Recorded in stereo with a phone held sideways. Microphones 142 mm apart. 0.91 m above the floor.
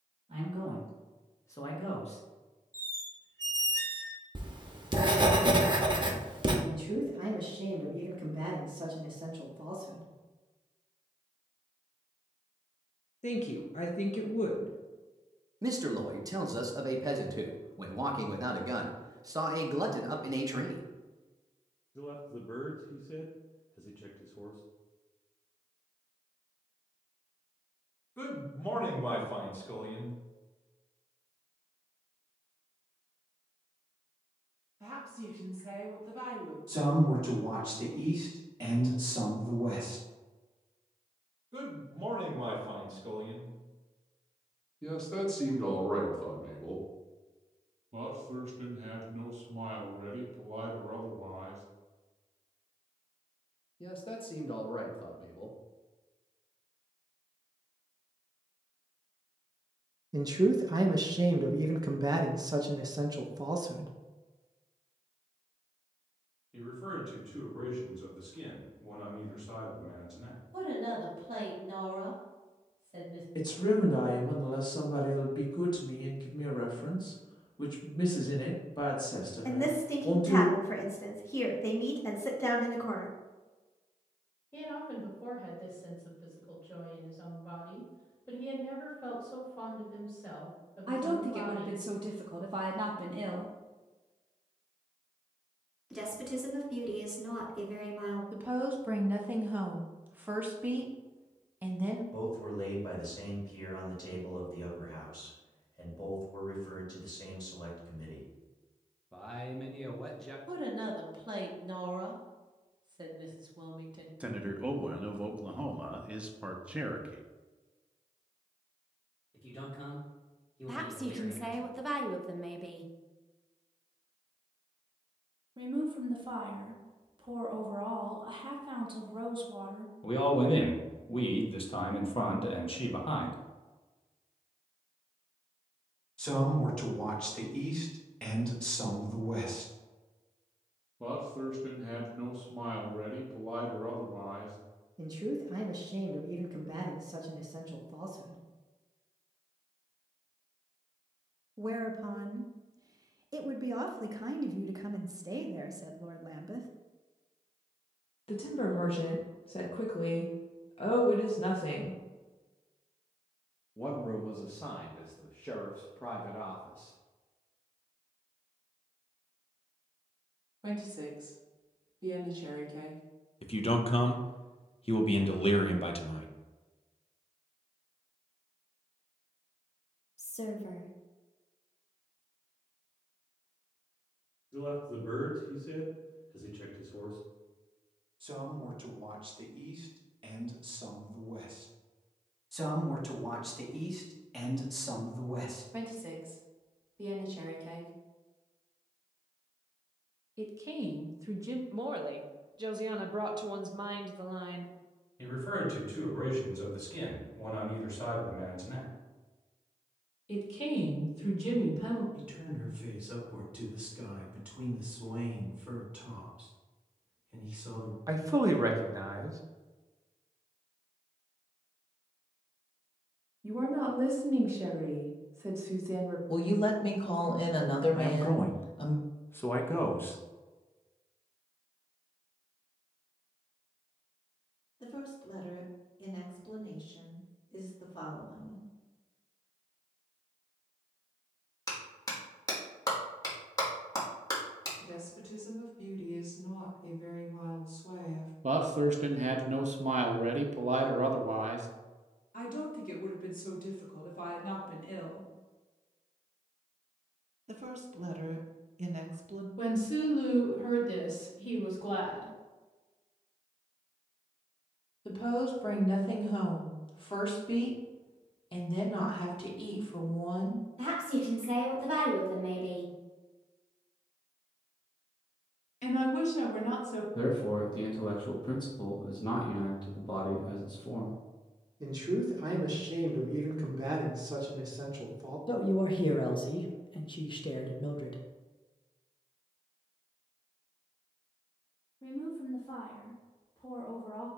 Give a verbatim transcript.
I am going. So I goes. In truth, I am ashamed of even combating such an essential falsehood. Thank you. I think it would. Mister Lloyd tells us of a peasant who, when walking without a gun, saw a glutton up in a tree. Go after the birds, he said, as he checked his horse. Good morning, my fine scullion. Perhaps you can say what the value. Some were to watch the east and some the west. Good morning, my fine scullion. Yes, that seemed all right, thought Mabel. But Thurston had no smile ready, polite or otherwise. Yes, that seemed all right, thought Mabel. In truth, I am ashamed of even combating such an essential falsehood. He referred to two abrasions of the skin, one on either side of the man's neck. Put another plate, Nora, said Mister It's ruined I am unless somebody'll be good to me and give me a reference, which Missus Innitt bad says to her. And this stinking Won't tavern, you... for instance. Here, they meet and sit down in the corner. He had often before had this sense of physical joy in his own body, but he had never felt so fond of himself. Of his I don't think body. It would have been so difficult if I had not been ill. Despotism of beauty is not a very mild. The pose bring nothing home. First beat, and then... Both were laid by the same peer on the table of the upper house, and both were referred to the same select committee. By many a wet jack... Put another plate, Nora, said Missus Wilmington. Senator Owen of Oklahoma is part Cherokee. If you don't come, you will Perhaps you can say what the value of them may be. Remove from the fire, pour over all a half ounce of rose water. We all went in, we this time in front and she behind. Some were to watch the east and some the west. But Thurston had no smile ready, polite or otherwise. In truth, I am ashamed of even combating such an essential falsehood. Whereupon, it would be awfully kind of you to come and stay there, said Lord Lambeth. The timber merchant said quickly, Oh, it is nothing. One room was assigned as the sheriff's private office. twenty-six. The end of Cherokee. If you don't come, he will be in delirium by tonight. Server. Go after the birds, he said, as he checked his horse. Some were to watch the east and some the west. Some were to watch the east and some the west. twenty-six. The end of Cherokee. It came through Jim Morley. Josiana brought to one's mind the line. He referred to two abrasions of the skin, one on either side of the man's neck. It came through Jimmy Pendleton. She turned her face upward to the sky between the swaying fir tops, and he saw the... I fully recognize. You are not listening, Sherry, said Suzanne. Will you let me call in another man? I'm going. Um, so I goes. The first letter in explanation is the following. Despotism of beauty is not a very mild sway. But Thurston had no smile ready, polite or otherwise. I don't think it would have been so difficult if I had not been ill. The first letter in explanation. When Sulu heard this, he was glad. The pose bring nothing home. First beat, and then not have to eat for one. Perhaps you can say what the value of them may be. And I wish I were not so... Therefore, the intellectual principle is not united to the body as its form. In truth, I am ashamed of even combating such an essential fault. So you are here, Elsie, and she stared at Mildred. Remove from the fire, pour over all...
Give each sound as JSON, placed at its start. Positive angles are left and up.
{"t": 0.3, "sound": "a man speaking", "side_deg": -45, "distance_m": 1.5}
{"t": 2.7, "sound": "a squeak", "side_deg": 20, "distance_m": 0.6}
{"t": 4.3, "sound": "writing", "side_deg": -35, "distance_m": 0.6}
{"t": 6.7, "sound": "a man speaking", "side_deg": -35, "distance_m": 1.2}
{"t": 13.2, "sound": "a woman speaking", "side_deg": 55, "distance_m": 0.6}
{"t": 15.6, "sound": "a man speaking", "side_deg": -25, "distance_m": 0.6}
{"t": 21.9, "sound": "a man speaking", "side_deg": 15, "distance_m": 0.5}
{"t": 28.2, "sound": "a man speaking", "side_deg": 15, "distance_m": 0.9}
{"t": 34.8, "sound": "a woman speaking", "side_deg": -25, "distance_m": 1.2}
{"t": 36.7, "sound": "a man speaking", "side_deg": -25, "distance_m": 1.6}
{"t": 41.5, "sound": "a man speaking", "side_deg": -30, "distance_m": 0.9}
{"t": 44.8, "sound": "a man speaking", "side_deg": 5, "distance_m": 1.5}
{"t": 47.9, "sound": "a man speaking", "side_deg": -50, "distance_m": 1.1}
{"t": 53.8, "sound": "a man speaking", "side_deg": 40, "distance_m": 0.8}
{"t": 60.1, "sound": "a man speaking", "side_deg": -30, "distance_m": 0.5}
{"t": 66.5, "sound": "a man speaking", "side_deg": -5, "distance_m": 1.5}
{"t": 70.5, "sound": "a woman speaking", "side_deg": -45, "distance_m": 1.7}
{"t": 73.3, "sound": "a woman speaking", "side_deg": 30, "distance_m": 1.2}
{"t": 79.5, "sound": "a woman speaking", "side_deg": 20, "distance_m": 0.9}
{"t": 84.5, "sound": "a woman speaking", "side_deg": 15, "distance_m": 1.8}
{"t": 90.9, "sound": "a woman speaking", "side_deg": -35, "distance_m": 0.5}
{"t": 95.9, "sound": "a woman speaking", "side_deg": 0, "distance_m": 2.0}
{"t": 98.3, "sound": "a woman speaking", "side_deg": -15, "distance_m": 0.6}
{"t": 102.1, "sound": "a man speaking", "side_deg": 30, "distance_m": 1.8}
{"t": 109.1, "sound": "a man speaking", "side_deg": 5, "distance_m": 0.6}
{"t": 110.5, "sound": "a woman speaking", "side_deg": -30, "distance_m": 0.8}
{"t": 114.2, "sound": "a man speaking", "side_deg": -10, "distance_m": 0.6}
{"t": 119.3, "sound": "a man speaking", "side_deg": 15, "distance_m": 1.4}
{"t": 120.7, "sound": "a woman speaking", "side_deg": 0, "distance_m": 0.5}
{"t": 125.6, "sound": "a woman speaking", "side_deg": -35, "distance_m": 0.8}
{"t": 130.0, "sound": "a man speaking", "side_deg": 40, "distance_m": 0.8}
{"t": 136.2, "sound": "a man speaking", "side_deg": 5, "distance_m": 1.5}
{"t": 141.0, "sound": "a man speaking", "side_deg": -5, "distance_m": 0.7}
{"t": 145.0, "sound": "a man speaking", "side_deg": -25, "distance_m": 0.7}
{"t": 151.6, "sound": "a woman speaking", "side_deg": -25, "distance_m": 0.5}
{"t": 158.3, "sound": "a woman speaking", "side_deg": 40, "distance_m": 0.6}
{"t": 163.8, "sound": "a man speaking", "side_deg": 15, "distance_m": 0.6}
{"t": 170.6, "sound": "a woman speaking", "side_deg": -30, "distance_m": 1.2}
{"t": 173.4, "sound": "a man speaking", "side_deg": 45, "distance_m": 0.5}
{"t": 180.2, "sound": "a woman speaking", "side_deg": 50, "distance_m": 0.6}
{"t": 184.5, "sound": "a man speaking", "side_deg": 15, "distance_m": 1.6}
{"t": 188.2, "sound": "a man speaking", "side_deg": -35, "distance_m": 1.0}
{"t": 192.5, "sound": "a man speaking", "side_deg": 0, "distance_m": 1.4}
{"t": 195.7, "sound": "a woman speaking", "side_deg": -15, "distance_m": 1.1}
{"t": 200.4, "sound": "a woman speaking", "side_deg": -20, "distance_m": 0.6}
{"t": 201.7, "sound": "a woman speaking", "side_deg": -30, "distance_m": 0.6}
{"t": 205.2, "sound": "a man speaking", "side_deg": 25, "distance_m": 2.0}
{"t": 210.3, "sound": "a woman speaking", "side_deg": 50, "distance_m": 1.9}
{"t": 212.1, "sound": "a man speaking", "side_deg": -10, "distance_m": 2.0}
{"t": 218.1, "sound": "a man speaking", "side_deg": -25, "distance_m": 0.6}
{"t": 223.4, "sound": "a woman speaking", "side_deg": -20, "distance_m": 0.9}
{"t": 226.3, "sound": "a woman speaking", "side_deg": 40, "distance_m": 0.7}
{"t": 227.9, "sound": "a man speaking", "side_deg": 15, "distance_m": 0.6}
{"t": 234.8, "sound": "a woman speaking", "side_deg": 35, "distance_m": 1.6}
{"t": 241.7, "sound": "a clap", "side_deg": 25, "distance_m": 1.2}
{"t": 244.8, "sound": "a woman speaking", "side_deg": 40, "distance_m": 1.5}
{"t": 248.4, "sound": "a man speaking", "side_deg": -55, "distance_m": 0.5}
{"t": 252.3, "sound": "a woman speaking", "side_deg": 75, "distance_m": 1.4}
{"t": 257.5, "sound": "a woman speaking", "side_deg": -55, "distance_m": 0.7}
{"t": 259.6, "sound": "a woman speaking", "side_deg": 55, "distance_m": 1.7}
{"t": 265.1, "sound": "a woman speaking", "side_deg": 35, "distance_m": 1.1}
{"t": 270.8, "sound": "a woman speaking", "side_deg": -45, "distance_m": 1.1}
{"t": 275.8, "sound": "a woman speaking", "side_deg": 55, "distance_m": 1.1}
{"t": 277.1, "sound": "a man speaking", "side_deg": 30, "distance_m": 0.8}
{"t": 281.8, "sound": "a man speaking", "side_deg": -30, "distance_m": 1.0}
{"t": 285.5, "sound": "a man speaking", "side_deg": 35, "distance_m": 0.5}
{"t": 292.0, "sound": "a woman speaking", "side_deg": 35, "distance_m": 1.1}